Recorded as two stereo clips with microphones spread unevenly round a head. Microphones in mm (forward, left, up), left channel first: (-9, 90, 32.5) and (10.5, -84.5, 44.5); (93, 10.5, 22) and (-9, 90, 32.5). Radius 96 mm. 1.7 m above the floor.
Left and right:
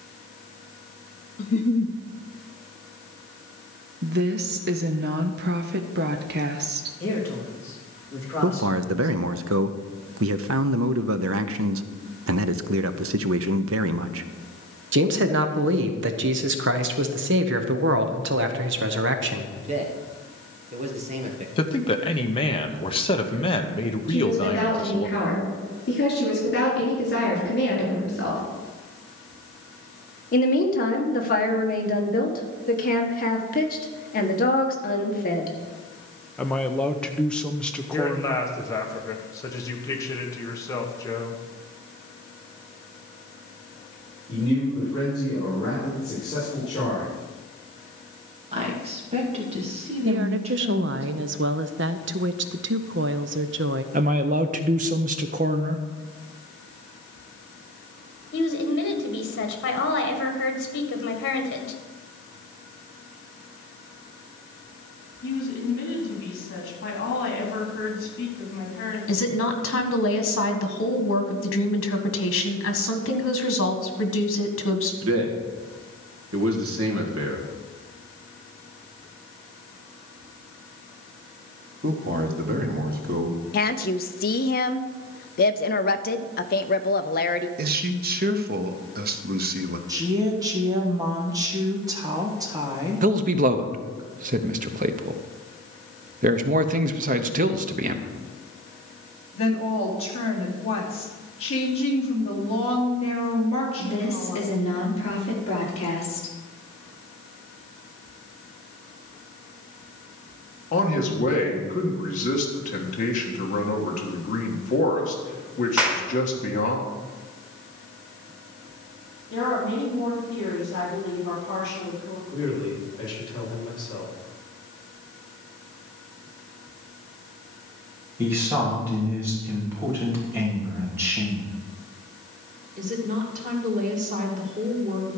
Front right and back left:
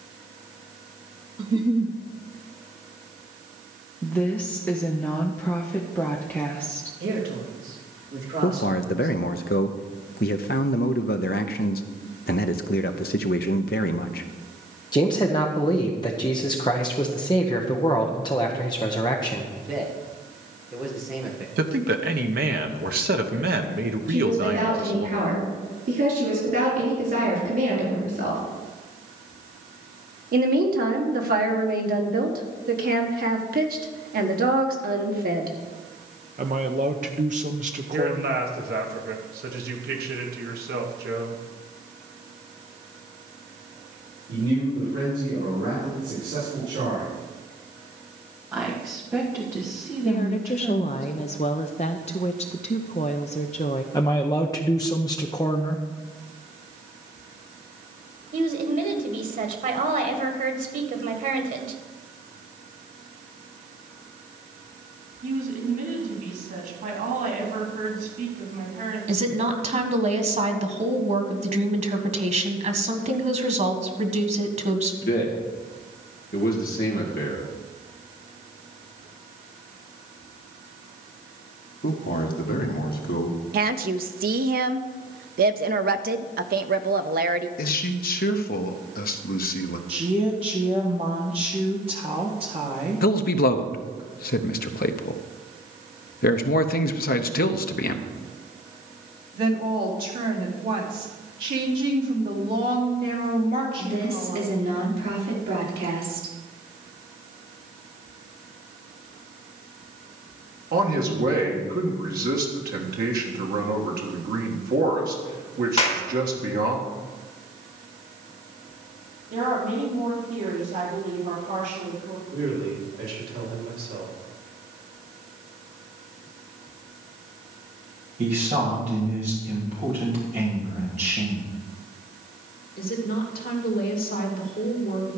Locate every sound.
1.4 s a giggle: 130° left, 0.6 m
4.0 s a woman speaking: 120° right, 0.7 m
7.0 s a man speaking: 175° left, 3 m
8.4 s a man speaking: 70° right, 0.6 m
14.9 s a man speaking: 110° right, 0.9 m
19.6 s a man speaking: 140° right, 1.5 m
21.6 s a man speaking: 160° left, 0.9 m
24.1 s a woman speaking: 130° left, 4.5 m
30.3 s a woman speaking: 140° left, 1.5 m
36.4 s a man speaking: 175° right, 0.7 m
37.9 s a man speaking: 170° left, 1.6 m
44.3 s a man speaking: 165° left, 5 m
48.5 s a woman speaking: 140° right, 2 m
50.0 s a woman speaking: 95° right, 0.5 m
53.9 s a man speaking: 105° right, 0.5 m
58.3 s a woman speaking: 125° left, 1.9 m
65.2 s a woman speaking: 135° left, 4 m
69.1 s a woman speaking: 110° left, 1.6 m
75.0 s a man speaking: 80° right, 2.0 m
81.8 s a man speaking: 40° right, 1.5 m
83.5 s a woman speaking: 140° left, 0.6 m
87.6 s a man speaking: 45° right, 0.8 m
89.9 s a woman speaking: 155° right, 2.0 m
93.0 s a man speaking: 35° right, 0.7 m
99.3 s a woman speaking: 155° left, 3 m
103.8 s a woman speaking: 155° left, 3.5 m
110.7 s a man speaking: 150° left, 1.5 m
115.8 s a clap: 5° right, 1.2 m
119.3 s a woman speaking: 130° left, 4 m
122.3 s a man speaking: 165° left, 5 m
128.2 s a man speaking: 160° right, 3 m
132.8 s a woman speaking: 35° right, 2.0 m